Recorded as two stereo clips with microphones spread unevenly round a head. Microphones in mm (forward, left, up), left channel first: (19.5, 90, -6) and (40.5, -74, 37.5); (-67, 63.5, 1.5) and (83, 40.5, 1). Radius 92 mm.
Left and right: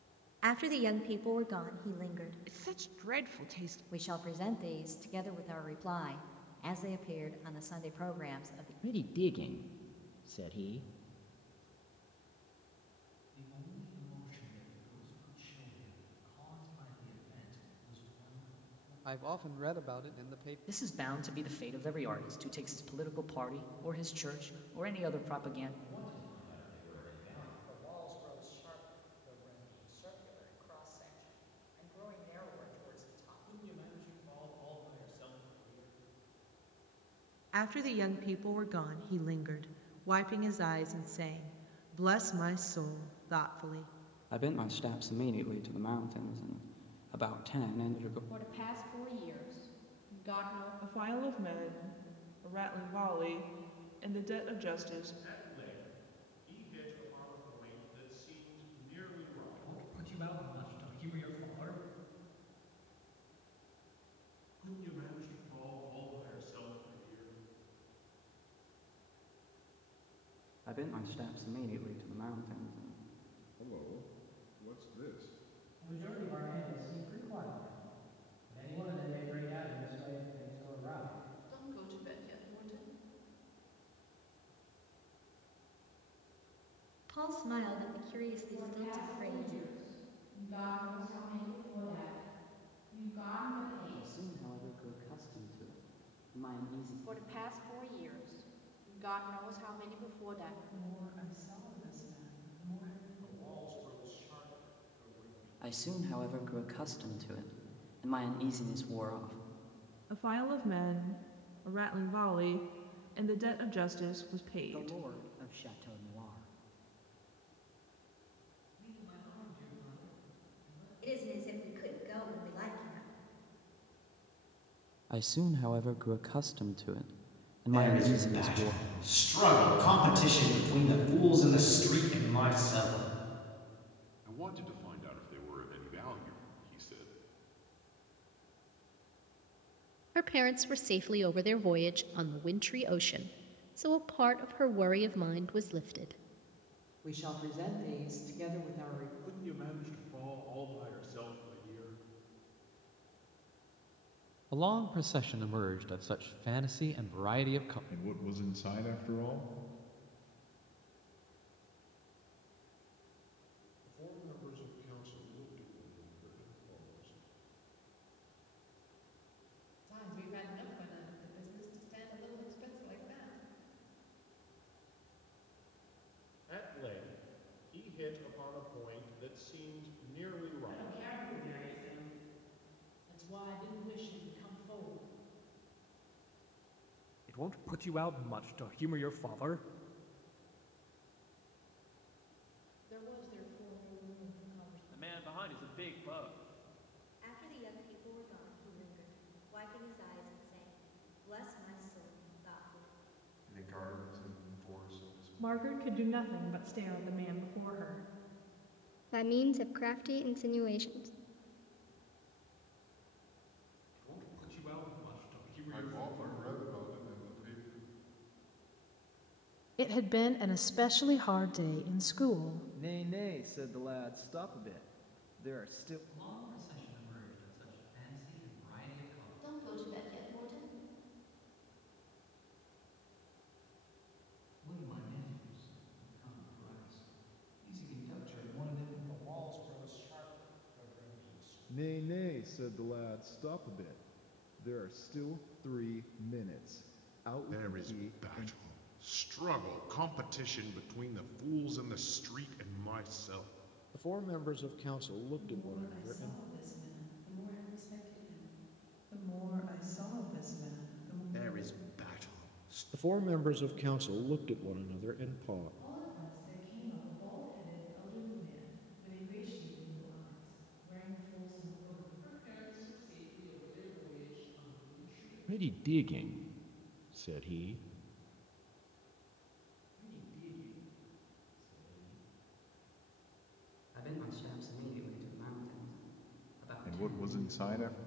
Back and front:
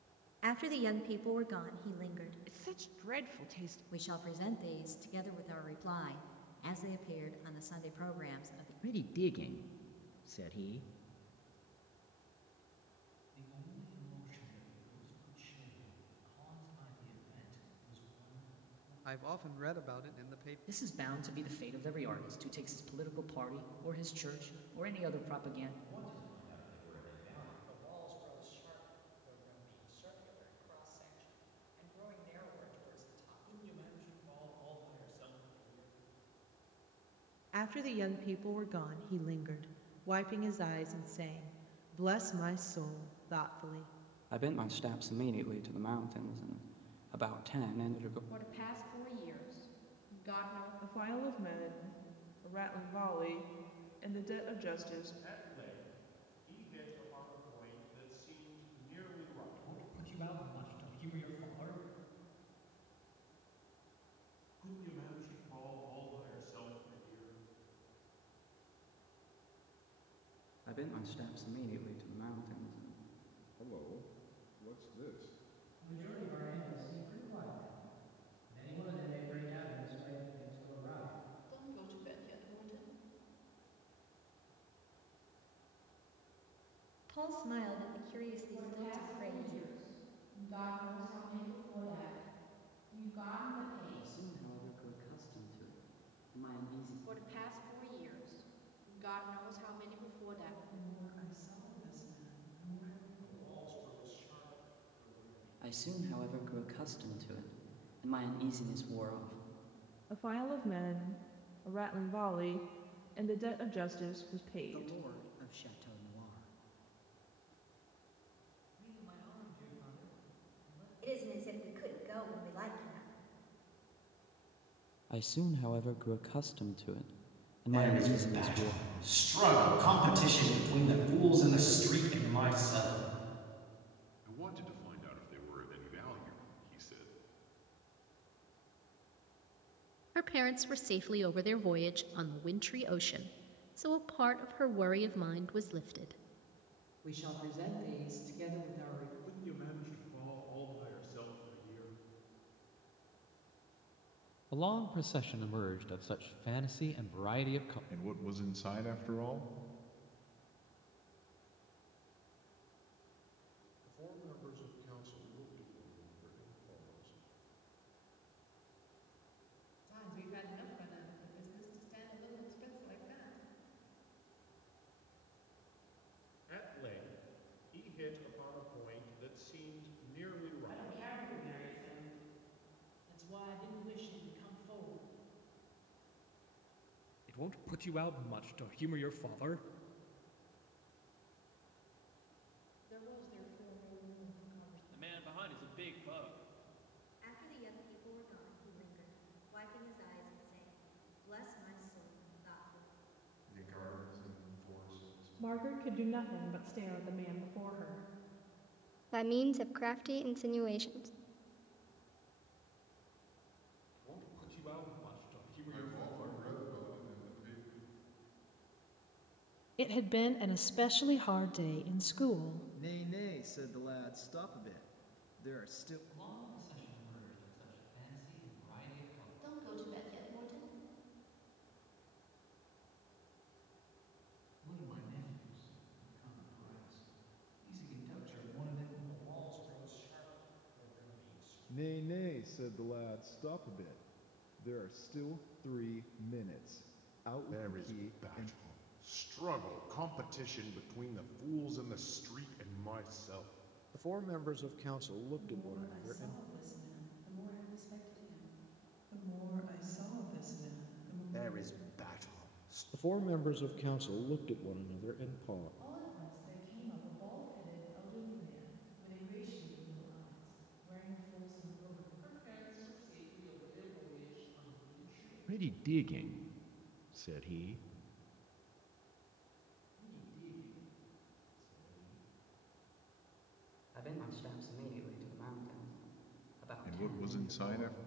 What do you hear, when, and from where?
0.4 s a woman speaking: 65° right, 0.7 m; by 2.4 s 5° right, 2.0 m
2.5 s a woman speaking: 50° right, 0.7 m
3.9 s a woman speaking: straight behind, 1.2 m
8.8 s a man speaking: 160° left, 1.0 m
13.3 s a man speaking: 35° left, 7.5 m
19.1 s a man speaking: 15° right, 0.7 m
20.7 s a man speaking: 10° left, 1.9 m
25.8 s a man speaking: 40° left, 5 m
27.7 s a man speaking: 25° left, 6.5 m
33.5 s a man speaking: 35° left, 6.5 m
37.5 s a woman speaking: 60° right, 0.9 m
44.3 s a man speaking: 40° left, 1.2 m
48.3 s a woman speaking: 155° left, 3 m
50.8 s a woman speaking: 140° right, 1.7 m
55.2 s a man speaking: 100° left, 9 m
59.6 s a man speaking: 140° left, 6.5 m
64.6 s a man speaking: 100° left, 7.5 m
70.7 s a man speaking: 165° right, 2 m
73.6 s a man speaking: 130° left, 1.5 m
75.8 s a man speaking: 10° right, 9 m
81.5 s a woman speaking: 135° left, 6.5 m
87.1 s a woman speaking: 60° right, 2.5 m
88.5 s a woman speaking: 50° left, 7.5 m
93.9 s a man speaking: 170° left, 2.5 m
97.1 s a woman speaking: 5° right, 4 m
100.6 s a woman speaking: 5° right, 9 m
103.2 s a man speaking: 10° right, 9 m
105.6 s a man speaking: 10° left, 2.5 m
110.1 s a woman speaking: 100° right, 0.7 m
114.7 s a man speaking: 165° right, 1.9 m
118.8 s a man speaking: 65° left, 7 m
121.0 s a woman speaking: 65° left, 6 m
125.1 s a man speaking: 155° right, 0.5 m
127.7 s a man speaking: 40° left, 9 m
134.2 s a man speaking: 25° right, 3 m
140.2 s a woman speaking: 40° right, 0.6 m
147.0 s a woman speaking: 5° right, 3 m
149.2 s a man speaking: 165° right, 3.5 m
154.5 s a man speaking: 155° right, 0.6 m
157.9 s a man speaking: 85° left, 1.3 m
163.9 s a man speaking: 55° left, 5.5 m
169.9 s a woman speaking: 150° left, 5.5 m
176.5 s a man speaking: 165° left, 3.5 m
180.7 s a woman speaking: 70° left, 9 m
183.1 s a woman speaking: 35° left, 5.5 m
187.3 s a man speaking: 160° left, 0.8 m
192.9 s a woman speaking: 145° left, 5 m
194.9 s a woman speaking: 20° left, 2.5 m
197.2 s a woman speaking: 155° left, 4 m
203.5 s a man speaking: 5° left, 7 m
205.4 s a woman speaking: 70° right, 1.7 m
209.1 s a woman speaking: 80° left, 0.7 m
213.9 s a man speaking: 115° left, 5.5 m
215.7 s a man speaking: 5° right, 7.5 m
219.8 s a woman speaking: 135° left, 0.7 m
222.8 s a man speaking: 165° right, 1.0 m
226.1 s a man speaking: 120° left, 9.5 m
229.4 s a woman speaking: 40° left, 8.5 m
234.6 s a man speaking: 40° left, 9.5 m
239.1 s a man speaking: 15° right, 7.5 m
241.7 s a man speaking: 135° left, 0.6 m
247.5 s a man speaking: 80° right, 1.1 m
253.9 s a man speaking: 55° left, 0.9 m
255.4 s a woman speaking: 55° left, 8.5 m
259.1 s a woman speaking: 20° left, 7.5 m
261.3 s a man speaking: 100° left, 2.0 m
262.9 s a man speaking: 140° right, 0.8 m
265.8 s a woman speaking: 60° left, 6 m
272.2 s a woman speaking: 60° left, 6.5 m
275.5 s a man speaking: 25° right, 0.9 m
280.0 s a man speaking: 55° left, 10 m
283.9 s a man speaking: 90° left, 5 m
286.9 s a man speaking: 175° left, 1.0 m